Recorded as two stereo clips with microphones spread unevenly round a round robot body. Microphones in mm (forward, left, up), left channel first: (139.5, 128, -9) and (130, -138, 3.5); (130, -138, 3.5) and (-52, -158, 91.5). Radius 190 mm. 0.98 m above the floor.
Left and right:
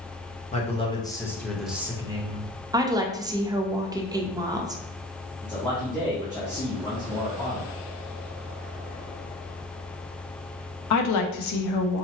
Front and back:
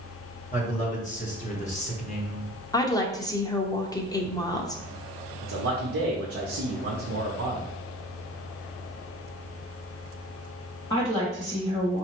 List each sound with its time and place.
0.5 s a man speaking: 25° left, 1.4 m; by 2.5 s 25° right, 1.3 m
2.7 s a woman speaking: 15° right, 0.8 m
5.4 s a man speaking: 170° left, 0.7 m
10.9 s a woman speaking: 80° left, 0.9 m